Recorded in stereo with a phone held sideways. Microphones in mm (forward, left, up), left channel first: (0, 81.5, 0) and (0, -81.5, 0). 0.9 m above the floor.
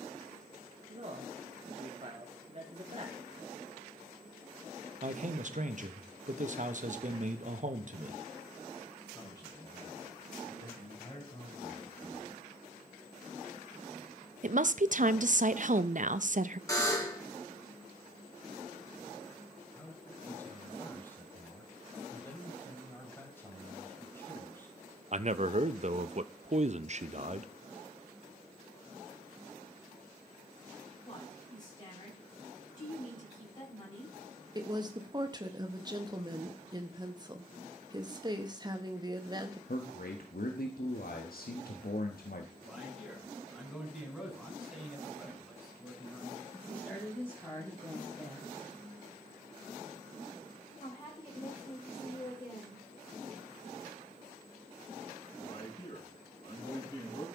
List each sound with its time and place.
0.9 s a man speaking: 40° right (ahead or behind), 2 m
5.0 s a man speaking: 50° right (ahead or behind), 1.2 m
9.1 s a man speaking: 25° left (ahead or behind), 9 m
14.4 s a woman speaking: 55° right (ahead or behind), 0.5 m
16.7 s a buzzer: 20° left (ahead or behind), 3 m
19.7 s a man speaking: 15° left (ahead or behind), 3.5 m
25.1 s a man speaking: 45° right (ahead or behind), 0.6 m
31.1 s a woman speaking: 25° left (ahead or behind), 8 m
34.5 s a woman speaking: 25° right (ahead or behind), 1.5 m
39.7 s a man speaking: 65° left (ahead or behind), 1.2 m
42.6 s a man speaking: centre (ahead or behind), 8 m
46.5 s a woman speaking: 10° left (ahead or behind), 5.5 m
50.8 s a woman speaking: 25° left (ahead or behind), 2.5 m
55.4 s a man speaking: 25° left (ahead or behind), 8.5 m